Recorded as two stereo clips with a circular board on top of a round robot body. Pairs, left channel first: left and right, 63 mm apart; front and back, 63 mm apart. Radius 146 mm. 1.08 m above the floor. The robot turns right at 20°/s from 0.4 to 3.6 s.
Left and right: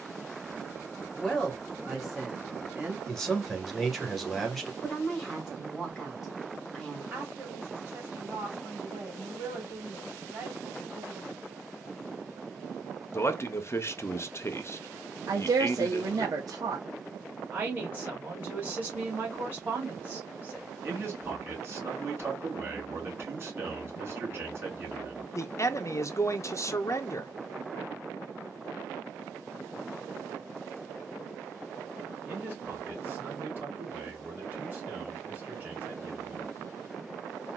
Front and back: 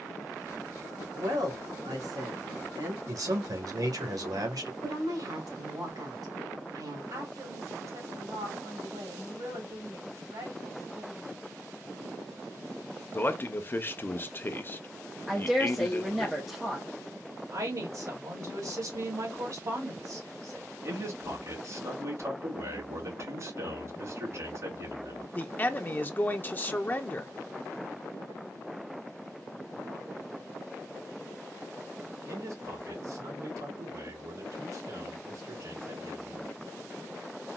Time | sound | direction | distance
1.1 | a woman speaking | 165° left | 1.7 m
3.1 | a man speaking | 170° left | 1.5 m
4.8 | a woman speaking | 175° right | 2.0 m
7.1 | a woman speaking | 150° right | 2.5 m
13.1 | a man speaking | 50° left | 0.8 m
15.3 | a woman speaking | 95° right | 0.8 m
17.5 | a woman speaking | 150° right | 2 m
20.8 | a man speaking | 140° right | 2.5 m
25.4 | a man speaking | 55° left | 0.6 m
32.3 | a man speaking | 150° right | 2.5 m